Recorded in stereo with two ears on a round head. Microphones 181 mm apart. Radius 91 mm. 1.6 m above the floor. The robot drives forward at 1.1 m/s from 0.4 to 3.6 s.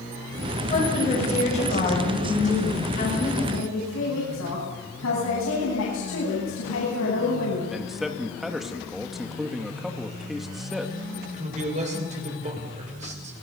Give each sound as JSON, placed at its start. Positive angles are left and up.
{"t": 0.7, "sound": "a woman speaking", "side_deg": 30, "distance_m": 9.0}
{"t": 3.5, "sound": "a woman speaking", "side_deg": 85, "distance_m": 9.5}
{"t": 7.7, "sound": "a man speaking", "side_deg": 0, "distance_m": 1.9}
{"t": 11.3, "sound": "a man speaking", "side_deg": -40, "distance_m": 6.0}